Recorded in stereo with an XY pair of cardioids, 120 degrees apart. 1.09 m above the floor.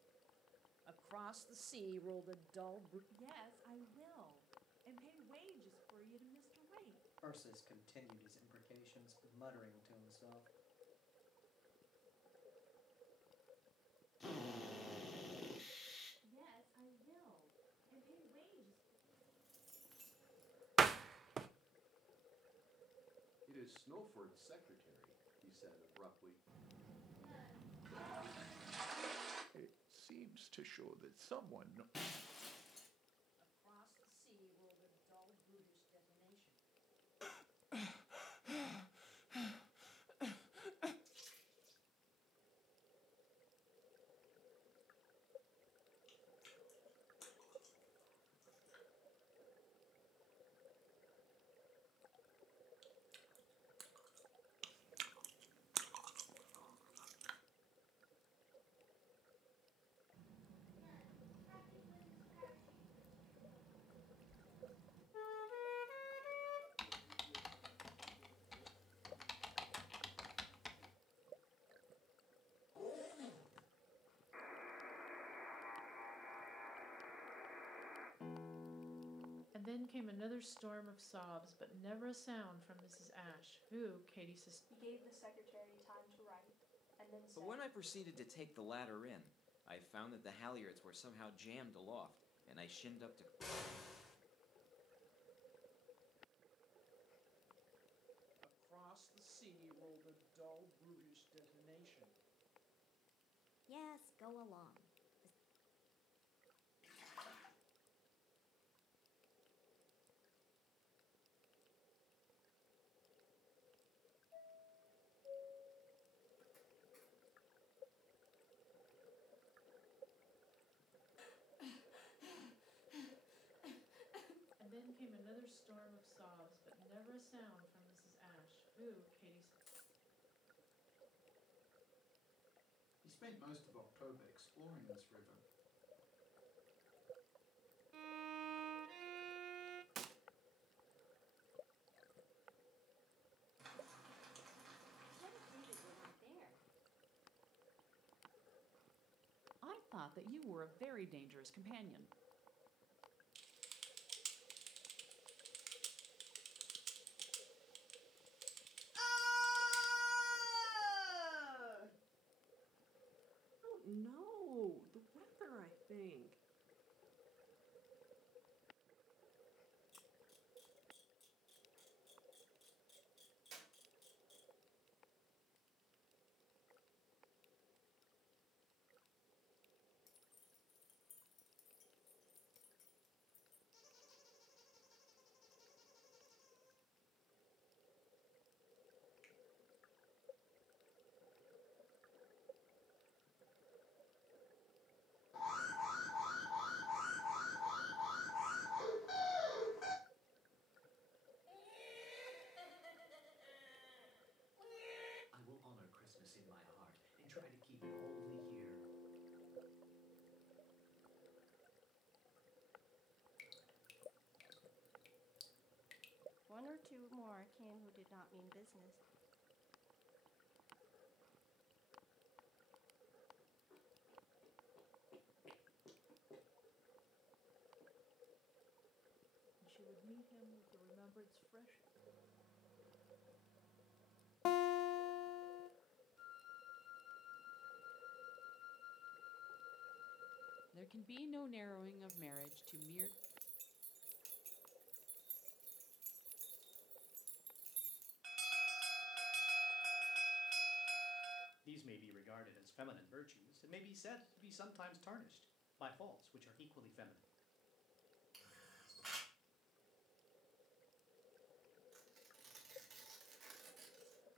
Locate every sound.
0.9 s a woman speaking: 45° right, 0.7 m
3.1 s a woman speaking: 50° right, 1.3 m
7.2 s a man speaking: 55° left, 1.9 m
14.2 s a drill: 20° left, 1.9 m
16.2 s a woman speaking: 60° right, 3 m
19.0 s keys jangling: 15° right, 1.2 m
20.8 s a door slam: 35° right, 0.5 m
23.5 s a man speaking: 15° right, 1.8 m
26.5 s a child speaking: 35° right, 1.1 m
27.9 s a toilet flushing: 30° right, 1.1 m
29.5 s a man speaking: 60° right, 0.6 m
31.9 s breaking glass: 15° left, 1.3 m
33.4 s a woman speaking: straight ahead, 5.5 m
37.2 s breathing: 15° left, 0.6 m
41.0 s a splash: 5° left, 5 m
46.1 s chewing: 35° left, 3 m
52.8 s chewing: 40° right, 1.1 m
54.6 s chewing: 60° right, 0.5 m
60.1 s a child speaking: 60° right, 3.5 m
65.1 s a flute: 55° left, 1.3 m
66.8 s typing on a keyboard: 15° left, 0.8 m
72.8 s a zipper: 45° left, 1.5 m
74.3 s a buzzer: 15° left, 1.9 m
78.2 s a guitar: 30° left, 0.7 m
79.5 s a woman speaking: 10° right, 1.1 m
84.7 s a woman speaking: 10° left, 6 m
87.4 s a man speaking: 40° left, 0.8 m
93.4 s an explosion: 25° left, 1.8 m
98.4 s a woman speaking: 35° right, 1.5 m
103.7 s a woman speaking: 65° left, 0.6 m
106.8 s a splash: 35° left, 1.2 m
114.3 s a chime: 10° left, 4.5 m
121.2 s breathing: 50° left, 1.5 m
124.6 s a woman speaking: straight ahead, 3 m
129.6 s a dropped coin: 40° left, 2.5 m
133.0 s a man speaking: 40° left, 3 m
137.9 s a violin: 55° right, 0.5 m
139.9 s a gunshot: 50° right, 0.6 m
143.6 s frying: 25° right, 2 m
145.1 s a woman speaking: 45° right, 3.5 m
149.6 s a woman speaking: 55° right, 0.7 m
153.3 s typing on a keyboard: 45° right, 0.7 m
158.9 s a scream: 20° left, 5.5 m
163.6 s a woman speaking: 55° right, 0.9 m
169.9 s a camera shutter: 20° left, 6 m
173.5 s a clap: 50° right, 3 m
180.1 s keys jangling: 50° left, 1.2 m
183.7 s a squeak: 50° left, 4.5 m
189.2 s a finger snap: 15° left, 1.8 m
195.3 s an alarm: 40° left, 3.5 m
201.5 s laughter: 10° left, 6.5 m
205.3 s a man speaking: 40° right, 3 m
207.8 s a guitar: 20° left, 3.5 m
213.4 s dripping: 35° left, 0.9 m
216.5 s a woman speaking: 5° right, 0.7 m
223.4 s running footsteps: 25° left, 3.5 m
229.6 s a woman speaking: 5° left, 1.0 m
231.9 s a microwave: 55° right, 3.5 m
234.4 s a guitar: 65° left, 0.5 m
236.2 s a flute: 30° left, 1.5 m
240.7 s a woman speaking: 20° left, 0.5 m
242.1 s keys jangling: 35° right, 1.2 m
248.2 s an alarm: 40° right, 1.9 m
251.7 s a man speaking: 60° left, 1.5 m
258.3 s a camera shutter: 10° right, 3 m
261.9 s tearing paper: 40° right, 1.7 m